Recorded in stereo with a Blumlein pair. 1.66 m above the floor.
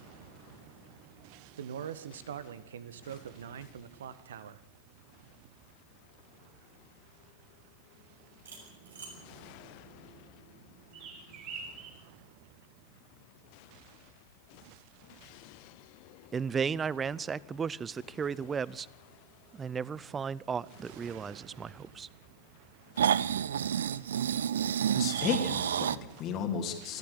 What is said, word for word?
Sonorous and startling came the stroke of nine from the clock tower. In vain I ransack the bushes that carry the webs. I never find aught that realizes my hopes. Stay. The queen almost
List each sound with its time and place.
1.6 s a man speaking: 65° right, 1.6 m
8.4 s cutlery clinking: 65° right, 7 m
10.9 s a bird: 40° right, 5 m
16.3 s a man speaking: 20° right, 0.6 m
23.0 s snoring: 65° right, 0.7 m
25.0 s a man speaking: 35° left, 3 m